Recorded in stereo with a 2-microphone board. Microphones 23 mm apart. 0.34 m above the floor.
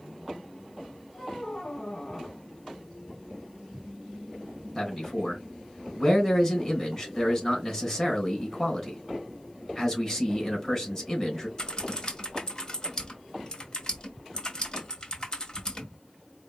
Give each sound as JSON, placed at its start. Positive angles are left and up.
{"t": 1.1, "sound": "a squeak", "side_deg": 15, "distance_m": 2.5}
{"t": 4.8, "sound": "a man speaking", "side_deg": 25, "distance_m": 2.5}
{"t": 11.6, "sound": "typing on a keyboard", "side_deg": 35, "distance_m": 1.2}